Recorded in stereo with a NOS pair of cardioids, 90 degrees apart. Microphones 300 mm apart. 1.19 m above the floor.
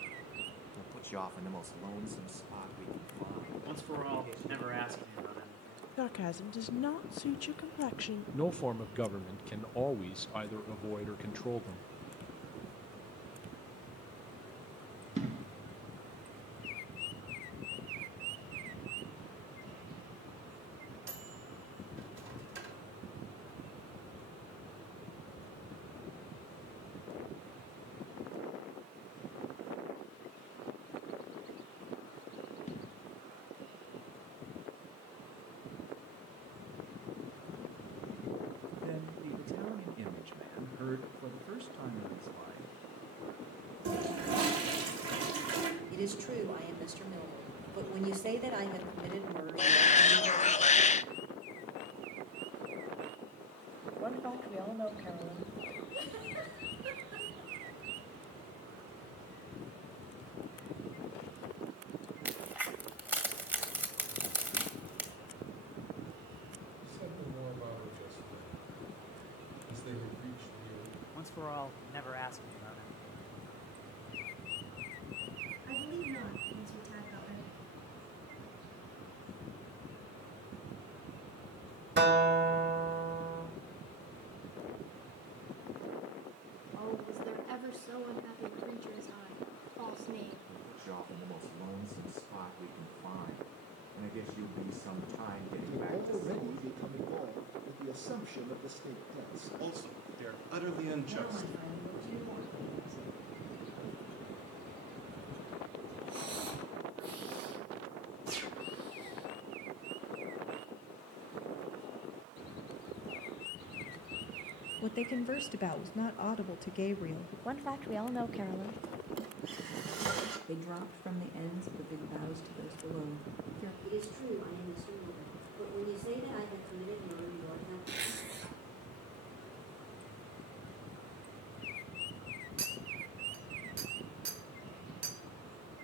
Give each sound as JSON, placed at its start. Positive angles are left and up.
{"t": 0.8, "sound": "a man speaking", "azimuth_deg": 20, "distance_m": 0.8}
{"t": 3.6, "sound": "a man speaking", "azimuth_deg": -40, "distance_m": 3.0}
{"t": 6.0, "sound": "a woman speaking", "azimuth_deg": 55, "distance_m": 0.6}
{"t": 8.3, "sound": "a man speaking", "azimuth_deg": 5, "distance_m": 0.6}
{"t": 15.2, "sound": "an explosion", "azimuth_deg": -25, "distance_m": 1.7}
{"t": 21.1, "sound": "a microwave", "azimuth_deg": -40, "distance_m": 3.5}
{"t": 32.7, "sound": "an explosion", "azimuth_deg": 25, "distance_m": 1.2}
{"t": 38.8, "sound": "a man speaking", "azimuth_deg": -45, "distance_m": 1.3}
{"t": 43.9, "sound": "a toilet flushing", "azimuth_deg": -55, "distance_m": 6.0}
{"t": 45.9, "sound": "a woman speaking", "azimuth_deg": -30, "distance_m": 3.5}
{"t": 49.6, "sound": "a shout", "azimuth_deg": 25, "distance_m": 0.6}
{"t": 54.0, "sound": "a woman speaking", "azimuth_deg": -5, "distance_m": 2.0}
{"t": 55.9, "sound": "a giggle", "azimuth_deg": -55, "distance_m": 5.0}
{"t": 62.2, "sound": "a crack", "azimuth_deg": -5, "distance_m": 2.0}
{"t": 66.8, "sound": "a man speaking", "azimuth_deg": -40, "distance_m": 5.0}
{"t": 71.1, "sound": "a man speaking", "azimuth_deg": 10, "distance_m": 0.8}
{"t": 75.6, "sound": "a woman speaking", "azimuth_deg": -40, "distance_m": 7.0}
{"t": 82.0, "sound": "a guitar", "azimuth_deg": -35, "distance_m": 3.0}
{"t": 86.8, "sound": "a woman speaking", "azimuth_deg": -60, "distance_m": 2.5}
{"t": 90.5, "sound": "a man speaking", "azimuth_deg": -45, "distance_m": 2.0}
{"t": 95.6, "sound": "a man speaking", "azimuth_deg": -40, "distance_m": 2.0}
{"t": 99.6, "sound": "a man speaking", "azimuth_deg": -60, "distance_m": 2.5}
{"t": 101.1, "sound": "a woman speaking", "azimuth_deg": -55, "distance_m": 6.0}
{"t": 106.1, "sound": "breathing", "azimuth_deg": -55, "distance_m": 5.5}
{"t": 108.3, "sound": "a gunshot", "azimuth_deg": -50, "distance_m": 2.5}
{"t": 114.8, "sound": "a woman speaking", "azimuth_deg": 25, "distance_m": 1.1}
{"t": 117.5, "sound": "a woman speaking", "azimuth_deg": 0, "distance_m": 1.0}
{"t": 118.8, "sound": "a drawer", "azimuth_deg": -55, "distance_m": 3.0}
{"t": 120.5, "sound": "a woman speaking", "azimuth_deg": -25, "distance_m": 1.8}
{"t": 123.8, "sound": "a woman speaking", "azimuth_deg": -45, "distance_m": 5.0}
{"t": 127.9, "sound": "a zipper", "azimuth_deg": -40, "distance_m": 3.5}
{"t": 132.6, "sound": "a clink", "azimuth_deg": -60, "distance_m": 2.5}